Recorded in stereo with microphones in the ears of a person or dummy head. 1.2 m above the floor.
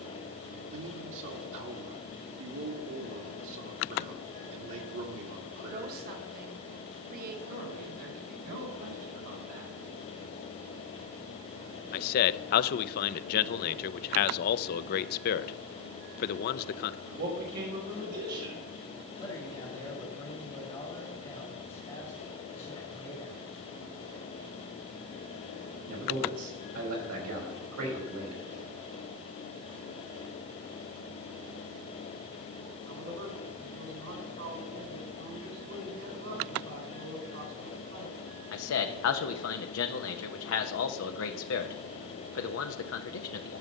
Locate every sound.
0.7 s a man speaking: 75° right (ahead or behind), 2 m
5.7 s a woman speaking: 50° right (ahead or behind), 1.6 m
7.5 s a man speaking: 85° right, 4.5 m
11.9 s a man speaking: 55° left (ahead or behind), 0.6 m
17.1 s a man speaking: 55° right (ahead or behind), 3 m
19.2 s a man speaking: 25° left (ahead or behind), 3 m
25.9 s a man speaking: 80° right, 5 m
32.9 s a man speaking: 80° right, 6.5 m
38.5 s a man speaking: 70° left (ahead or behind), 0.9 m